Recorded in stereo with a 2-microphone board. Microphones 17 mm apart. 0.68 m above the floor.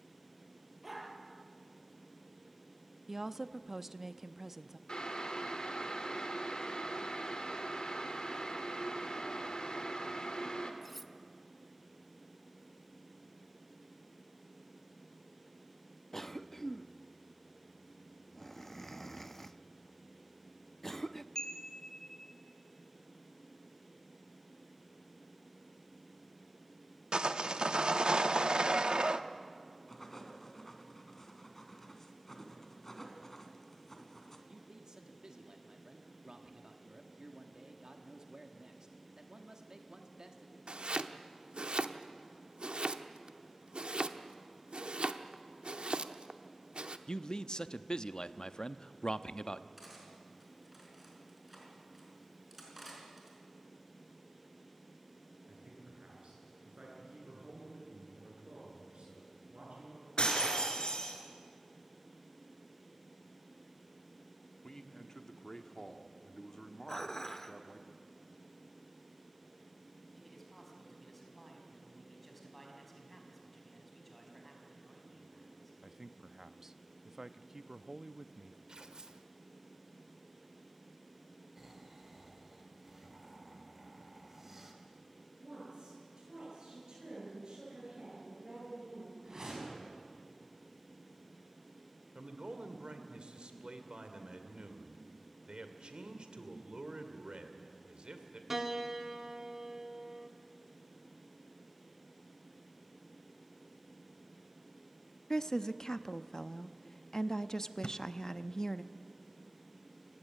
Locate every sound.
0.8 s a dog barking: 15° right (ahead or behind), 4.5 m
3.1 s a woman speaking: 20° right (ahead or behind), 0.6 m
4.9 s boiling: 50° left (ahead or behind), 2 m
10.8 s cutlery clinking: 5° left (ahead or behind), 0.6 m
16.1 s a cough: 15° left (ahead or behind), 0.6 m
21.4 s a chime: 40° left (ahead or behind), 2.5 m
27.1 s sawing: 60° right (ahead or behind), 0.8 m
29.9 s writing: 20° left (ahead or behind), 2.5 m
34.5 s a man speaking: 45° right (ahead or behind), 1.5 m
40.7 s chopping: 70° right (ahead or behind), 0.8 m
47.1 s a man speaking: 45° left (ahead or behind), 0.6 m
49.8 s cutlery clinking: 10° right (ahead or behind), 5 m
55.5 s a man speaking: 75° right (ahead or behind), 8 m
60.2 s breaking glass: 60° left (ahead or behind), 4 m
64.6 s a man speaking: 30° left (ahead or behind), 1.5 m
66.9 s dishes clattering: 20° left (ahead or behind), 1.3 m
70.1 s a man speaking: 5° left (ahead or behind), 4.5 m
75.8 s a man speaking: 25° right (ahead or behind), 0.5 m
78.7 s tearing paper: 50° right (ahead or behind), 1.1 m
81.6 s snoring: 15° right (ahead or behind), 2.5 m
85.4 s a woman speaking: 45° right (ahead or behind), 10 m
89.2 s a whoosh: 35° right (ahead or behind), 5 m
92.2 s a man speaking: 65° right (ahead or behind), 2 m
98.5 s a piano: 15° right (ahead or behind), 1.3 m
105.3 s a woman speaking: 30° left (ahead or behind), 0.7 m
107.8 s a thud: 60° left (ahead or behind), 1.0 m